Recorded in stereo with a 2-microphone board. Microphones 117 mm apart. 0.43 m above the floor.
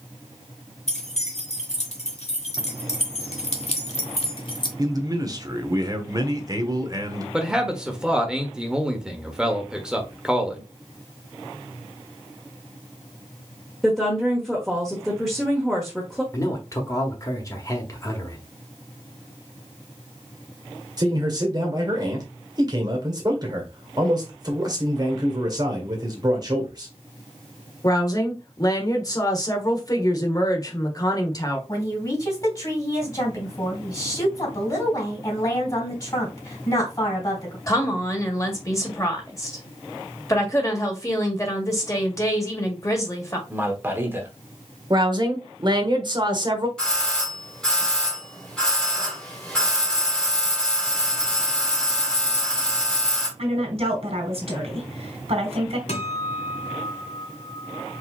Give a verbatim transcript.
In the ministry, we have many able and... But habits of thought ain't the only thing a fellow picks up at college. The thundering footfalls of the pursuing horse were close. I know it took all the courage I had to utter it. Seeing her sit down by her aunt, he came up and spoke to her, almost thrusting Vancouver aside with his broad shoulders. Rousing, Lanyard saw several figures emerge from the conning tower. When he reaches the tree he is jumping for, he shoots up a little way and lands on the trunk, not far above the ground. Come on, and let's be surprised. But I could not help feeling that on this day of days, even a grizzly felt malparida. Rousing, Lanyard saw several... I do not doubt that I was dirty, but I think that...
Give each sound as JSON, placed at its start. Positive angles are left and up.
{"t": 0.9, "sound": "keys jangling", "side_deg": 70, "distance_m": 2.5}
{"t": 4.8, "sound": "a man speaking", "side_deg": -35, "distance_m": 0.9}
{"t": 7.3, "sound": "a man speaking", "side_deg": -5, "distance_m": 1.1}
{"t": 13.8, "sound": "a woman speaking", "side_deg": 0, "distance_m": 1.1}
{"t": 16.3, "sound": "a man speaking", "side_deg": 25, "distance_m": 1.2}
{"t": 21.0, "sound": "a man speaking", "side_deg": -35, "distance_m": 1.7}
{"t": 27.8, "sound": "a woman speaking", "side_deg": 30, "distance_m": 1.2}
{"t": 31.7, "sound": "a woman speaking", "side_deg": 30, "distance_m": 3.0}
{"t": 37.7, "sound": "a woman speaking", "side_deg": 30, "distance_m": 1.6}
{"t": 43.5, "sound": "a man speaking", "side_deg": -20, "distance_m": 1.1}
{"t": 44.9, "sound": "a woman speaking", "side_deg": -40, "distance_m": 1.1}
{"t": 46.8, "sound": "a doorbell", "side_deg": 5, "distance_m": 1.9}
{"t": 53.4, "sound": "a woman speaking", "side_deg": -60, "distance_m": 2.5}
{"t": 55.9, "sound": "a guitar", "side_deg": 70, "distance_m": 1.2}